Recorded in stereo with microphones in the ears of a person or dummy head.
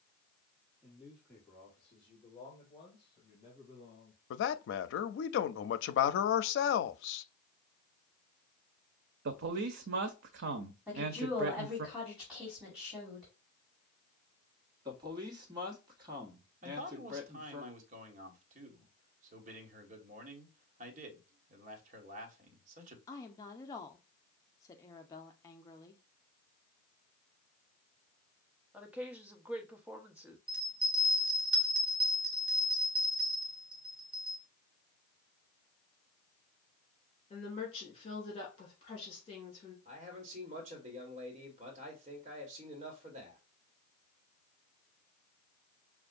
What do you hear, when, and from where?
0.8 s a man speaking: 10° right (ahead or behind), 1.5 m; by 4.2 s 40° left (ahead or behind), 2.5 m
4.3 s a man speaking: 80° left, 0.6 m
9.2 s a man speaking: 60° right (ahead or behind), 0.5 m
10.9 s a woman speaking: centre (ahead or behind), 2.5 m
14.8 s a man speaking: 25° right (ahead or behind), 1.3 m
16.6 s a man speaking: 45° right (ahead or behind), 1.3 m
23.1 s a woman speaking: 20° left (ahead or behind), 0.8 m
28.7 s a woman speaking: 5° right (ahead or behind), 0.8 m
30.5 s a bell: 10° right (ahead or behind), 2 m
37.3 s a woman speaking: 35° left (ahead or behind), 2.5 m
39.9 s a man speaking: 35° right (ahead or behind), 1.4 m